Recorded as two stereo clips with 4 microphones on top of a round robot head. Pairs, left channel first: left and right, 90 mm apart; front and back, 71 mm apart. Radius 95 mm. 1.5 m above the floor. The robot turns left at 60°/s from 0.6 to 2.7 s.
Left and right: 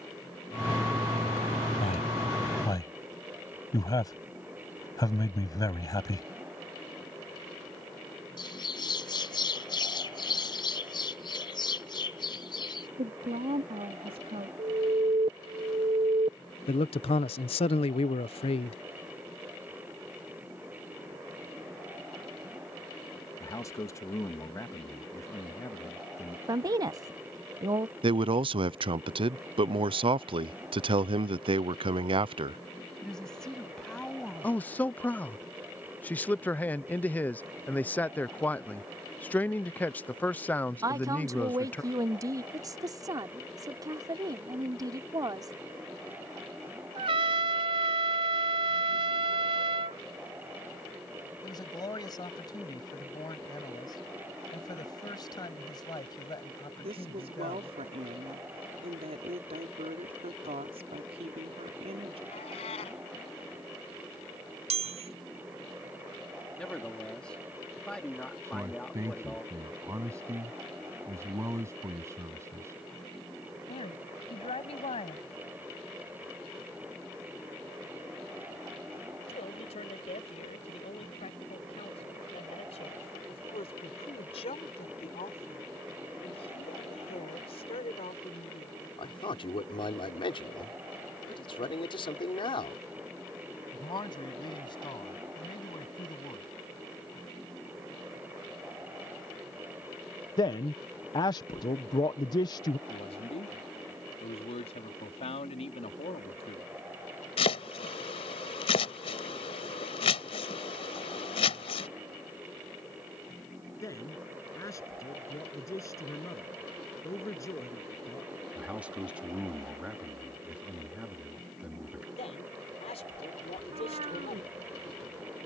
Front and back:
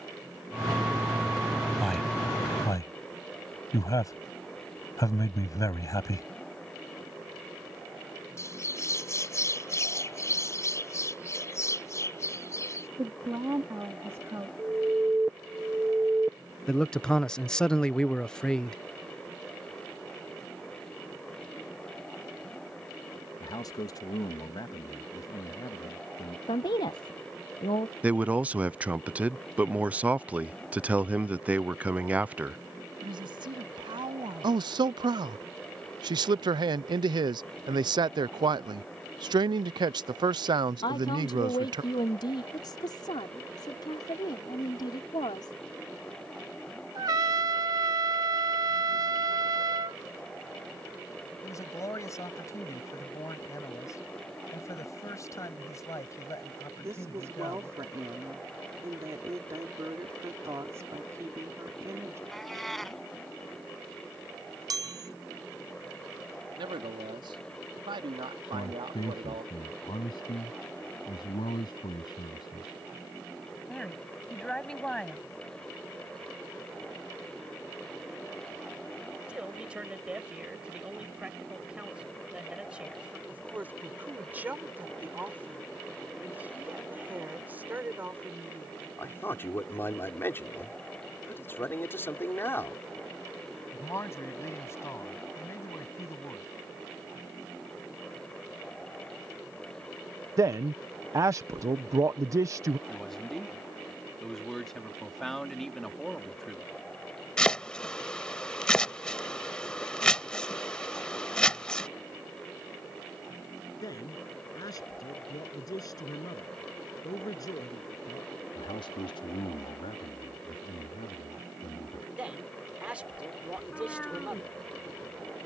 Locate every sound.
1.8 s a man speaking: 95° left; by 6.3 s 40° left
8.4 s a bird: 50° left
13.0 s a woman speaking: 115° right
14.6 s an alarm: 105° right
16.7 s a man speaking: 80° left
23.4 s a man speaking: 35° left
26.5 s a woman speaking: 40° right
28.0 s a man speaking: 110° right
33.0 s a woman speaking: 175° left
34.4 s a man speaking: 165° left
40.8 s a woman speaking: 35° right
42.5 s a woman speaking: 40° right
47.0 s a trumpet: 130° right
51.4 s a man speaking: 45° left
56.8 s a woman speaking: 120° right
62.3 s a cat meowing: 90° left
64.7 s a chime: 120° right
66.6 s a man speaking: 170° left
68.4 s a man speaking: 30° right
73.7 s a woman speaking: 80° left
79.3 s a man speaking: 105° left
83.3 s a woman speaking: 115° left
89.0 s a man speaking: 60° left
93.7 s a man speaking: 55° left
100.4 s a man speaking: 135° left
102.9 s a man speaking: 85° left
107.4 s chopping: 75° left
113.8 s a man speaking: 35° left
118.5 s a man speaking: 15° right
122.2 s a man speaking: 105° left
123.6 s a cat meowing: 80° right